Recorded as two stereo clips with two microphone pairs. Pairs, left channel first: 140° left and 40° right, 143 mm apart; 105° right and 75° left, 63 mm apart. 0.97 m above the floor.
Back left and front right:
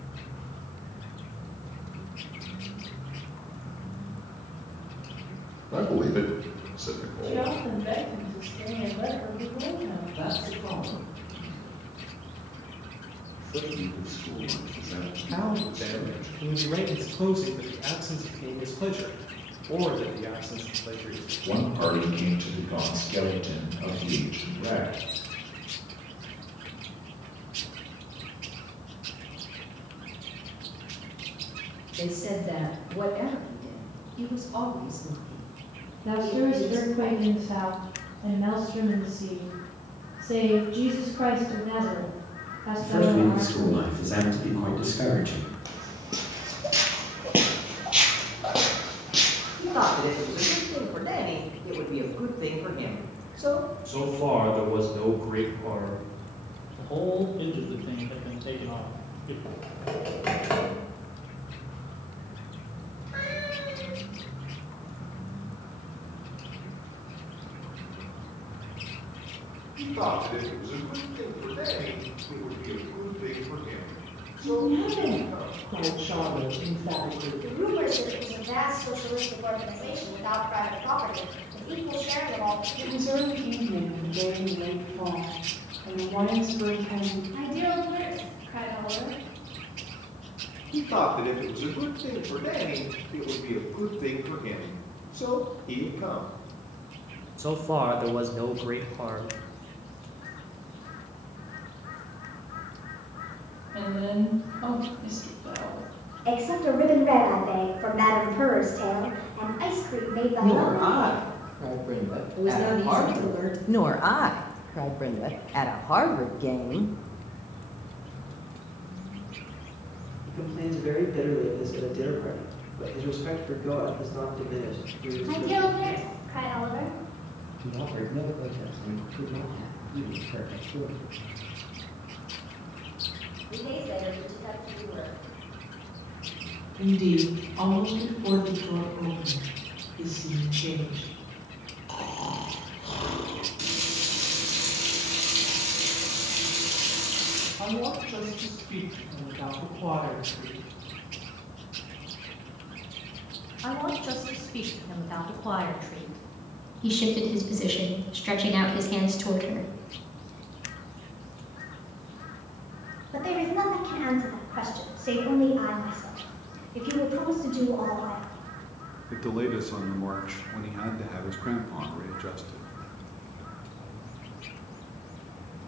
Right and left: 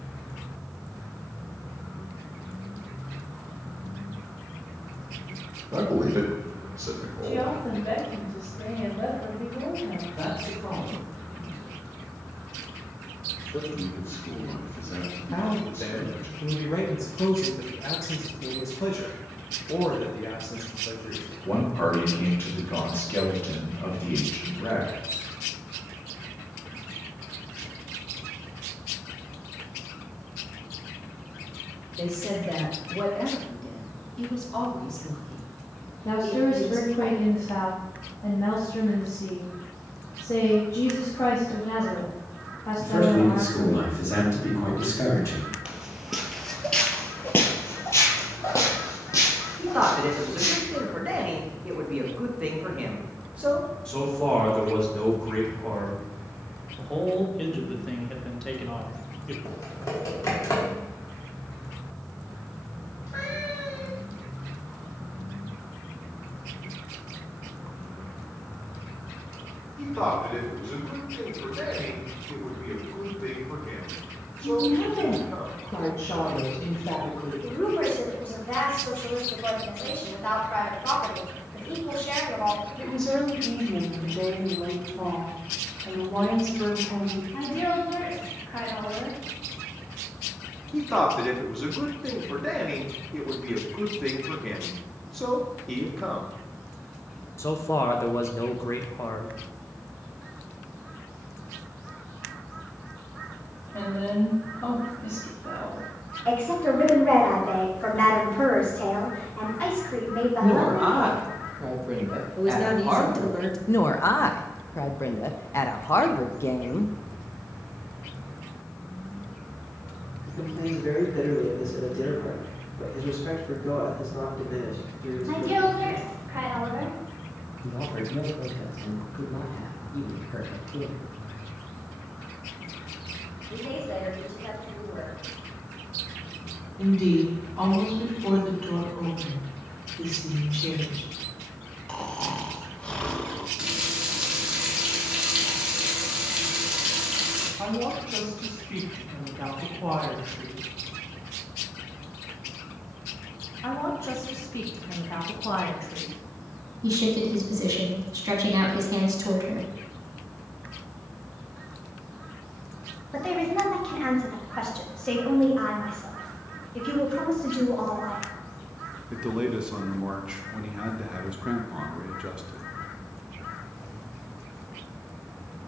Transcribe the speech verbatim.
I believe it, said Nicole. Jonathan beckoned to stay and let her before him. That's the problem. But even school lunch is out. How embarrassed. It will be right in its closing that the absence of pain is pleasure, or that the absence of pleasure is pain. One party came to the gaunt skeleton of the ancient rat. They said that whatever he did, he was always happy. Now stir is earthquake in the south, and maelstrom in the sea. Say, Jesus Christ of Nazareth. The first week of school life is apt to be quite discouraging. He thought that if it was a good thing for Danny, it would be a good thing for him. So? So far, there was no great harm. The whole end of the thing had been taken off. He thought that if it was a good thing for Danny, it would be a good thing for him. So nothing, cried Charlotte emphatically. The rumors that it was a vast socialistic organization without private property, with equal sharing of all. It was early evening in the day in late fall, and the Winesburg Penny. My dear old nurse, cried Oliver. He thought that if it was a good thing for Danny, it would be a good thing for him. So he had come. So far, there was no great harm. And then, oh, Mister Bell. Except a ribbon red, I beg, from Madame Purr's tail, and ice cream made by Nor I, cried Brenda. It was not easy to learn. Nor I, cried Brenda, at a Harvard game. He complains very bitterly of this at a dinner party, but his respect for God has not diminished. My dear old nurse, cried Oliver. He offered no protest and could not have even heard a word. Three days later, he took up new work. Indeed, almost before the door opened, the scene changed. I want just to speak to him about the choir tree. I want just to speak to him about the choir tree. He shifted his position, stretching out his hands toward her. But there is none that can answer that question, save only I myself. If you will promise to do all I... It delayed us on the march when he had to have his crampon readjusted.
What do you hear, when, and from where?
5.7 s a man speaking: 45° left, 1.2 m
7.2 s a woman speaking: 115° right, 2.5 m
10.1 s a man speaking: 150° right, 3.5 m
13.4 s a man speaking: 150° right, 1.5 m
15.3 s a man speaking: 125° right, 1.0 m
21.4 s a man speaking: 50° right, 1.8 m
25.1 s cutlery clinking: 95° right, 1.1 m
31.9 s a woman speaking: 25° right, 2.5 m
36.0 s a woman speaking: 70° right, 1.2 m
42.8 s a man speaking: 145° right, 2.5 m
45.6 s footsteps: 10° left, 1.2 m; by 50.6 s 135° right, 3 m
49.6 s a man speaking: 10° left, 1.3 m
53.9 s a man speaking: 30° right, 2.5 m
56.8 s a man speaking: 175° left, 1.0 m
59.5 s typing on a keyboard: 140° right, 1.6 m
63.1 s a cat meowing: 140° right, 3.5 m
69.8 s a man speaking: 35° right, 3 m
74.4 s a woman speaking: 65° right, 1.3 m
77.4 s a woman speaking: 40° right, 3 m
82.8 s a woman speaking: 25° right, 1.9 m
87.3 s a woman speaking: 45° right, 2.5 m
90.7 s a man speaking: 170° left, 1.2 m
97.4 s a man speaking: 100° right, 0.7 m
103.7 s a woman speaking: 60° right, 2 m
106.2 s a woman speaking: 40° right, 2.5 m
110.4 s a woman speaking: 15° left, 1.0 m
112.4 s a woman speaking: 25° right, 1.1 m
113.7 s a woman speaking: 150° right, 0.6 m
120.2 s a man speaking: 125° right, 3.5 m
125.3 s a woman speaking: 30° left, 1.5 m
127.6 s a man speaking: 55° right, 1.4 m
133.5 s a woman speaking: 150° right, 2.5 m
136.8 s a woman speaking: 30° right, 3 m
141.9 s snoring: 175° right, 0.6 m
143.6 s a running tap: straight ahead, 1.0 m
147.6 s a woman speaking: 5° left, 1.5 m
153.6 s a woman speaking: 140° right, 1.3 m
156.8 s a woman speaking: 50° left, 1.4 m
163.1 s a woman speaking: 30° right, 1.5 m
169.1 s a man speaking: 35° left, 0.7 m